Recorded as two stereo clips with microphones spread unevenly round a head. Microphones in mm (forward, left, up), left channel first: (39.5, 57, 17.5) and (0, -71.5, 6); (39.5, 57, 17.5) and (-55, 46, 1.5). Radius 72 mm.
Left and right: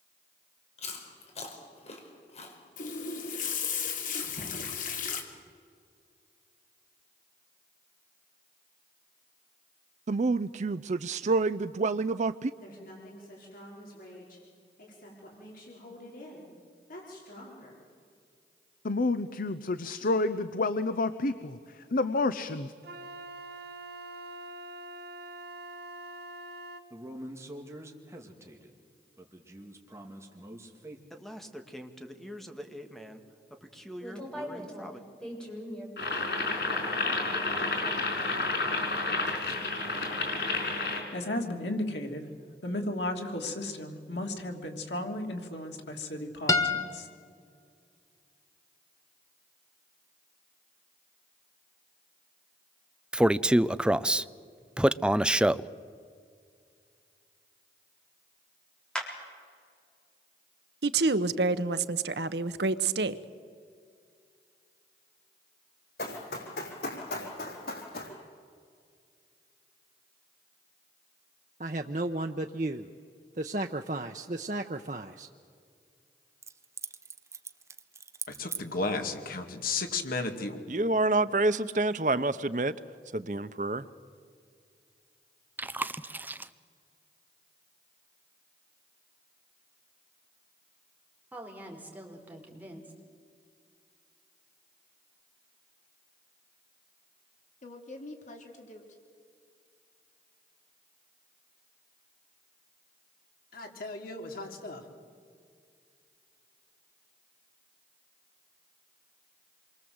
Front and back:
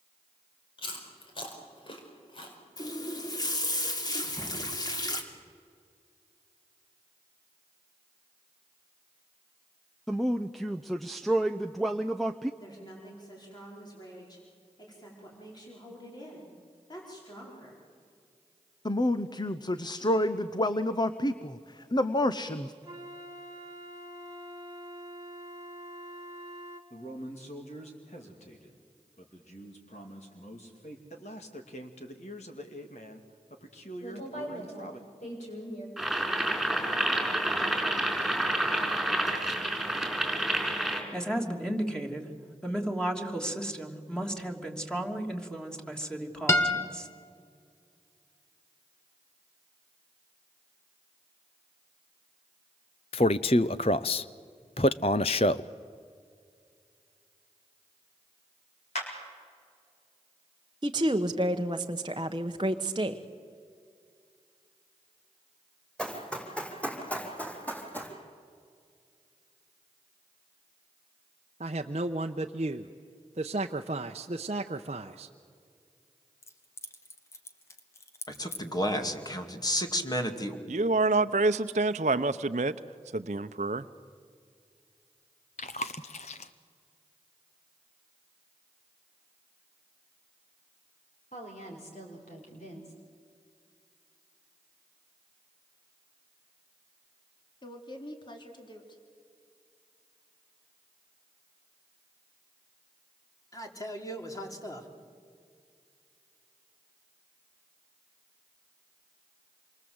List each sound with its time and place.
0.8 s chewing: 35° left, 4.5 m
2.8 s a running tap: 50° left, 3 m
4.2 s a whoosh: 65° left, 2.5 m
10.1 s a man speaking: 75° right, 0.5 m
12.6 s a woman speaking: 50° left, 5.5 m
18.9 s a man speaking: 50° left, 0.8 m
22.8 s a flute: 100° right, 2 m
26.9 s a man speaking: 35° right, 2.5 m
31.1 s a man speaking: 15° right, 2.5 m
34.0 s a woman speaking: 10° right, 8 m
36.0 s boiling: 95° left, 5 m
41.1 s a woman speaking: 90° left, 3 m
46.5 s a guitar: 30° left, 1.6 m
53.1 s a man speaking: 20° right, 0.6 m
59.0 s a clap: 10° right, 4 m
60.8 s a woman speaking: 110° right, 1.1 m
66.0 s running footsteps: 85° left, 6 m; by 68.2 s 70° left, 5 m
71.6 s a man speaking: 145° right, 0.8 m
76.4 s keys jangling: 40° right, 0.9 m
78.3 s a man speaking: 55° left, 2.5 m
80.7 s a man speaking: 150° right, 0.8 m
85.6 s chewing: 30° right, 0.8 m
91.3 s a woman speaking: 30° right, 4.5 m
97.6 s a woman speaking: 40° left, 3 m
103.5 s a man speaking: 60° left, 3.5 m